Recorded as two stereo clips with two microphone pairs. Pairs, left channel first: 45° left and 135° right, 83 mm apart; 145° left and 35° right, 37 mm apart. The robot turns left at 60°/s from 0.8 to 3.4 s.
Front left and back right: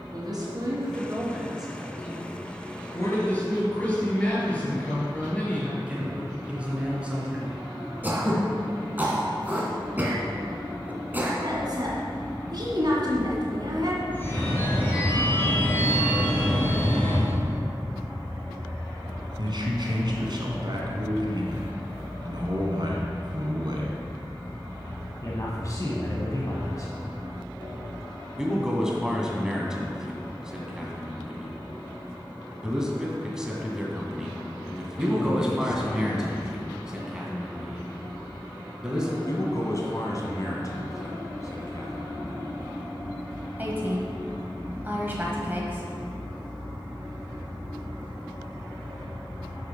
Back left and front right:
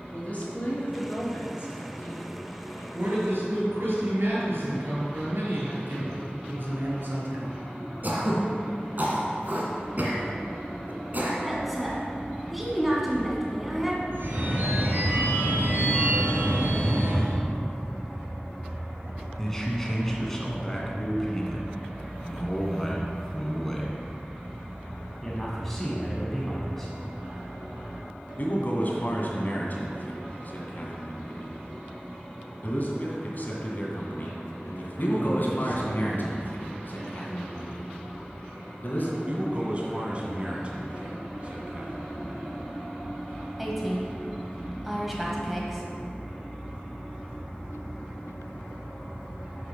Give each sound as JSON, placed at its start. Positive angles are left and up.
{"t": 0.1, "sound": "a woman speaking", "azimuth_deg": -170, "distance_m": 3.5}
{"t": 2.9, "sound": "a man speaking", "azimuth_deg": 0, "distance_m": 3.5}
{"t": 5.8, "sound": "a man speaking", "azimuth_deg": -60, "distance_m": 3.0}
{"t": 8.0, "sound": "throat clearing", "azimuth_deg": -70, "distance_m": 1.9}
{"t": 11.4, "sound": "a woman speaking", "azimuth_deg": -125, "distance_m": 1.8}
{"t": 14.1, "sound": "a phone ringing", "azimuth_deg": -20, "distance_m": 2.0}
{"t": 19.4, "sound": "a man speaking", "azimuth_deg": -140, "distance_m": 2.0}
{"t": 25.2, "sound": "a man speaking", "azimuth_deg": 65, "distance_m": 1.3}
{"t": 28.4, "sound": "a man speaking", "azimuth_deg": 145, "distance_m": 1.9}
{"t": 35.0, "sound": "a man speaking", "azimuth_deg": 145, "distance_m": 2.5}
{"t": 39.2, "sound": "a man speaking", "azimuth_deg": 15, "distance_m": 1.6}
{"t": 43.6, "sound": "a woman speaking", "azimuth_deg": -120, "distance_m": 1.4}